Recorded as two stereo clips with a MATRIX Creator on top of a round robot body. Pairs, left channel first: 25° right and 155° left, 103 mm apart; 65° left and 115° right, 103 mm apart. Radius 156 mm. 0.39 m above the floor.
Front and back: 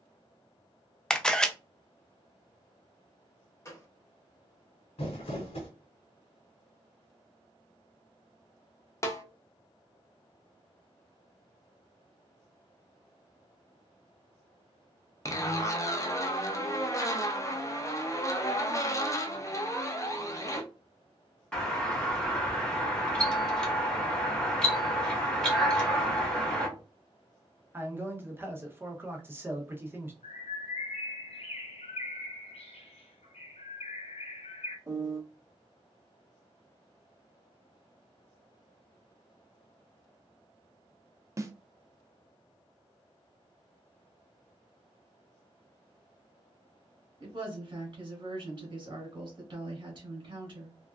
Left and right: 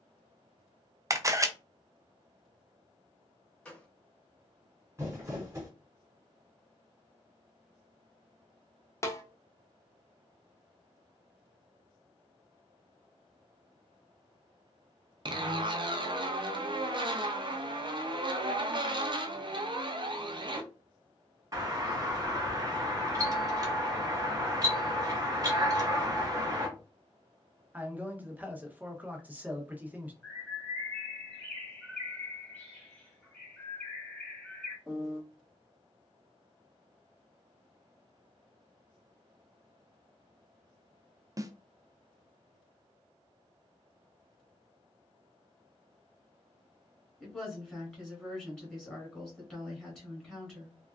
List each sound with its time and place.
1.1 s a camera shutter: 100° right, 0.6 m
3.6 s a gunshot: straight ahead, 1.2 m
5.0 s crumpling: 50° right, 1.0 m
9.0 s a snare drum: 20° left, 0.8 m
15.2 s a zipper: 80° right, 0.6 m
21.5 s a doorbell: 100° right, 1.4 m
27.7 s a man speaking: 165° right, 0.9 m
30.2 s a bird: 15° right, 0.9 m
34.9 s a piano: 170° left, 1.4 m
41.4 s a snare drum: 155° right, 0.6 m
47.2 s a woman speaking: 145° left, 1.8 m